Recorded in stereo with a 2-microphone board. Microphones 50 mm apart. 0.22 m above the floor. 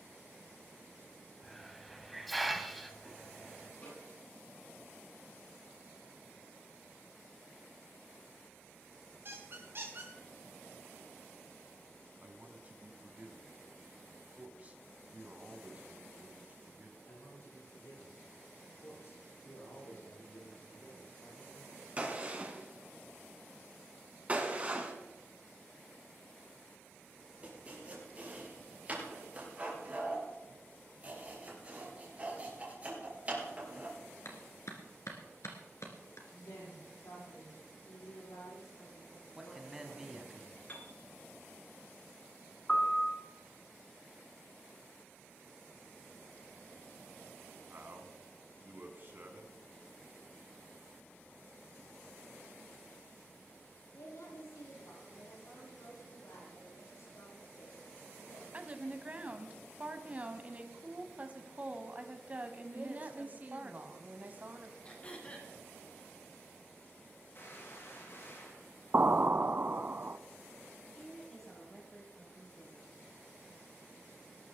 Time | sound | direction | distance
1.4 | a hiss | centre (ahead or behind) | 1.0 m
3.8 | a snare drum | 35° left (ahead or behind) | 8.5 m
9.2 | a squeak | 45° right (ahead or behind) | 3 m
12.2 | a man speaking | 30° right (ahead or behind) | 1.8 m
17.0 | a man speaking | 60° left (ahead or behind) | 5 m
22.0 | a gunshot | 30° right (ahead or behind) | 2 m
27.4 | chopping | 30° right (ahead or behind) | 4.5 m
34.2 | a clap | 70° left (ahead or behind) | 2 m
36.3 | a woman speaking | 80° left | 8.5 m
39.4 | a man speaking | 10° right (ahead or behind) | 1.7 m
40.7 | a piano | 40° left (ahead or behind) | 2.5 m
42.7 | a piano | 10° left (ahead or behind) | 1.7 m
47.7 | a man speaking | 45° right (ahead or behind) | 2 m
53.9 | a woman speaking | 75° left (ahead or behind) | 7 m
58.5 | a woman speaking | 30° right (ahead or behind) | 1.2 m
62.7 | a woman speaking | 35° right (ahead or behind) | 1.2 m
64.8 | throat clearing | 25° left (ahead or behind) | 2.5 m
67.3 | a gunshot | 50° left (ahead or behind) | 4.5 m
68.9 | an explosion | 45° right (ahead or behind) | 0.6 m
71.0 | a woman speaking | 10° left (ahead or behind) | 5.5 m